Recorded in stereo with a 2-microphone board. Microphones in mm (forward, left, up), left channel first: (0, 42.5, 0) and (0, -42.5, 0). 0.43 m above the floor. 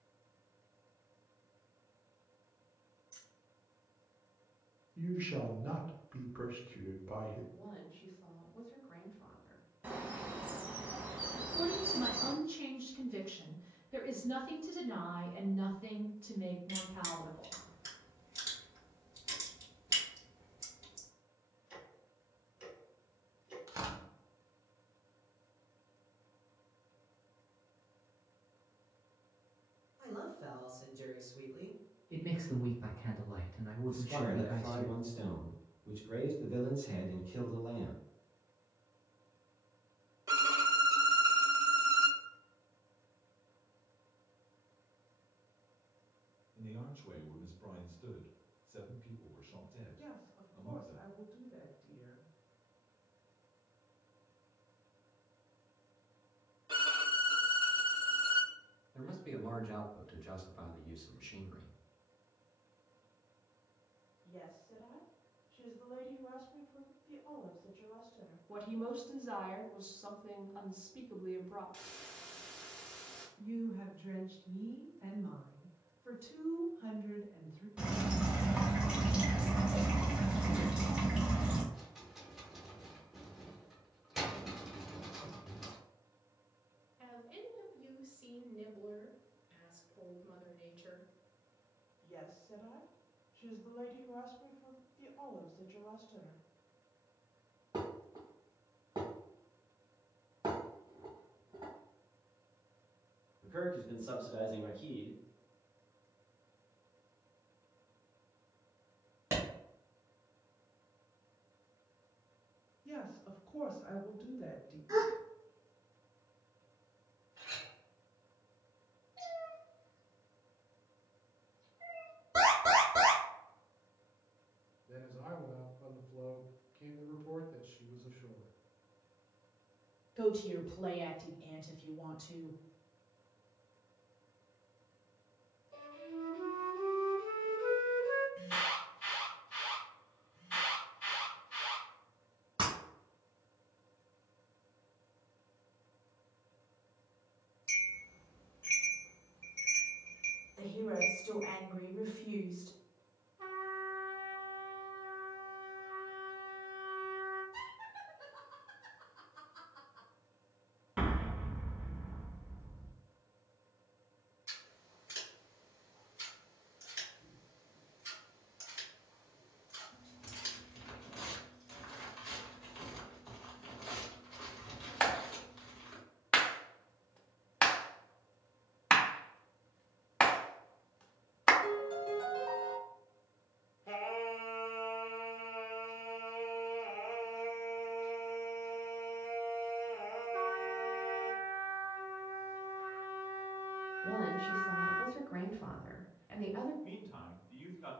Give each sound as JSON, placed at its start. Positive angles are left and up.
{"t": 3.1, "sound": "keys jangling", "side_deg": -60, "distance_m": 1.6}
{"t": 5.0, "sound": "a man speaking", "side_deg": -20, "distance_m": 0.8}
{"t": 7.5, "sound": "a woman speaking", "side_deg": 25, "distance_m": 1.4}
{"t": 9.8, "sound": "a bird", "side_deg": -20, "distance_m": 0.7}
{"t": 11.3, "sound": "a woman speaking", "side_deg": -30, "distance_m": 1.6}
{"t": 16.7, "sound": "crushing", "side_deg": -35, "distance_m": 1.7}
{"t": 21.7, "sound": "ticking", "side_deg": -15, "distance_m": 1.4}
{"t": 23.7, "sound": "tearing paper", "side_deg": -40, "distance_m": 0.6}
{"t": 30.0, "sound": "a man speaking", "side_deg": -40, "distance_m": 1.2}
{"t": 32.1, "sound": "a man speaking", "side_deg": -40, "distance_m": 1.7}
{"t": 33.9, "sound": "a man speaking", "side_deg": -30, "distance_m": 1.3}
{"t": 40.3, "sound": "a violin", "side_deg": -45, "distance_m": 0.7}
{"t": 46.5, "sound": "a man speaking", "side_deg": -25, "distance_m": 1.1}
{"t": 50.0, "sound": "a woman speaking", "side_deg": -15, "distance_m": 1.6}
{"t": 56.7, "sound": "a violin", "side_deg": -70, "distance_m": 1.2}
{"t": 58.9, "sound": "a man speaking", "side_deg": 0, "distance_m": 1.6}
{"t": 64.2, "sound": "a woman speaking", "side_deg": 15, "distance_m": 1.6}
{"t": 68.5, "sound": "a woman speaking", "side_deg": -15, "distance_m": 0.8}
{"t": 71.7, "sound": "a hiss", "side_deg": 10, "distance_m": 0.6}
{"t": 73.4, "sound": "a woman speaking", "side_deg": -25, "distance_m": 1.5}
{"t": 77.8, "sound": "dripping", "side_deg": -15, "distance_m": 1.1}
{"t": 81.7, "sound": "a rattle", "side_deg": -5, "distance_m": 0.7}
{"t": 87.0, "sound": "a woman speaking", "side_deg": -15, "distance_m": 1.3}
{"t": 92.0, "sound": "a woman speaking", "side_deg": 30, "distance_m": 1.0}
{"t": 97.7, "sound": "dishes clattering", "side_deg": -65, "distance_m": 1.3}
{"t": 103.4, "sound": "a man speaking", "side_deg": -25, "distance_m": 1.4}
{"t": 109.3, "sound": "a clap", "side_deg": -30, "distance_m": 1.1}
{"t": 112.8, "sound": "a woman speaking", "side_deg": 10, "distance_m": 0.8}
{"t": 114.9, "sound": "a gasp", "side_deg": -45, "distance_m": 0.9}
{"t": 117.4, "sound": "a clink", "side_deg": -40, "distance_m": 1.8}
{"t": 119.2, "sound": "a cat meowing", "side_deg": -50, "distance_m": 1.1}
{"t": 122.3, "sound": "an alarm", "side_deg": -45, "distance_m": 2.0}
{"t": 124.9, "sound": "a man speaking", "side_deg": -20, "distance_m": 0.8}
{"t": 130.2, "sound": "a woman speaking", "side_deg": 5, "distance_m": 1.9}
{"t": 135.7, "sound": "a flute", "side_deg": -65, "distance_m": 1.6}
{"t": 138.4, "sound": "an alarm", "side_deg": 15, "distance_m": 1.7}
{"t": 142.6, "sound": "breaking glass", "side_deg": -80, "distance_m": 1.7}
{"t": 147.7, "sound": "a bell", "side_deg": 25, "distance_m": 1.1}
{"t": 150.6, "sound": "a woman speaking", "side_deg": -40, "distance_m": 1.8}
{"t": 153.4, "sound": "a trumpet", "side_deg": -70, "distance_m": 0.8}
{"t": 157.5, "sound": "laughter", "side_deg": -45, "distance_m": 1.6}
{"t": 161.0, "sound": "an explosion", "side_deg": -10, "distance_m": 0.7}
{"t": 164.5, "sound": "scissors", "side_deg": -30, "distance_m": 2.0}
{"t": 169.9, "sound": "tearing paper", "side_deg": 0, "distance_m": 1.4}
{"t": 175.0, "sound": "a clap", "side_deg": 10, "distance_m": 0.5}
{"t": 181.6, "sound": "a piano", "side_deg": -85, "distance_m": 1.6}
{"t": 183.9, "sound": "singing", "side_deg": 30, "distance_m": 0.6}
{"t": 190.3, "sound": "a trumpet", "side_deg": -35, "distance_m": 0.7}
{"t": 194.0, "sound": "a woman speaking", "side_deg": 20, "distance_m": 1.1}
{"t": 196.8, "sound": "a man speaking", "side_deg": 20, "distance_m": 2.0}